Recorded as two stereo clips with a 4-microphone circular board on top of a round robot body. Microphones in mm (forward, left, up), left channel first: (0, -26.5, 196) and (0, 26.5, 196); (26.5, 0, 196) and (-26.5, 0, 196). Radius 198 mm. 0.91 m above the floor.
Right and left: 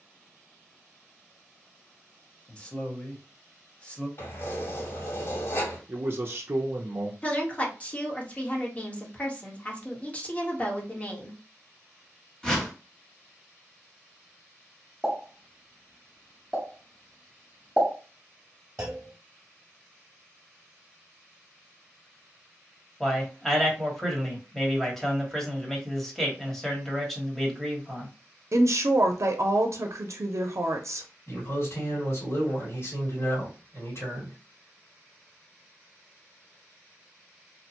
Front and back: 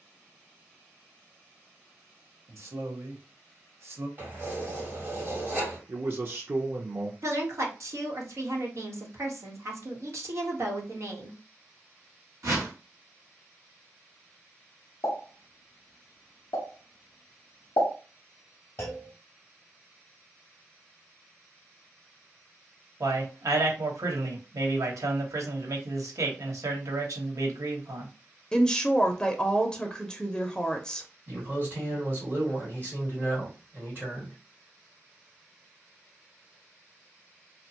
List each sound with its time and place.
2.5 s a man speaking: 160° right, 1.4 m
4.2 s keys jangling: 130° right, 2 m
5.9 s a man speaking: 135° left, 0.5 m
7.2 s a woman speaking: 155° right, 1.1 m
12.4 s a whoosh: 170° right, 1.2 m
15.0 s a pop: 5° left, 0.6 m
18.8 s a clunk: 40° left, 0.6 m
23.0 s a man speaking: 175° right, 1.2 m
28.5 s a woman speaking: 75° left, 0.6 m
31.3 s a man speaking: 135° right, 2 m